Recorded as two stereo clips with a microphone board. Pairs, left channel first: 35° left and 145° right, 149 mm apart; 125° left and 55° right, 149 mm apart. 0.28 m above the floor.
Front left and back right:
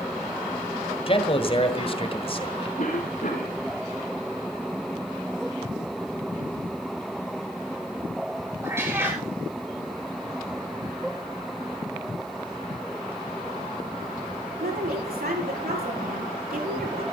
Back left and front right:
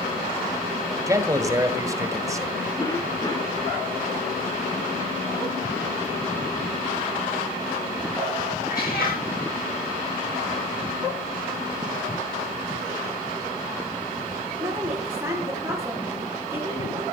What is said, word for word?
Gentle as Xerath straight to the six.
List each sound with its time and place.
1.1 s a man speaking: 5° left, 1.9 m
2.8 s a cough: 60° left, 3 m
8.6 s a cat meowing: 140° left, 10 m
14.6 s a woman speaking: 130° right, 5.5 m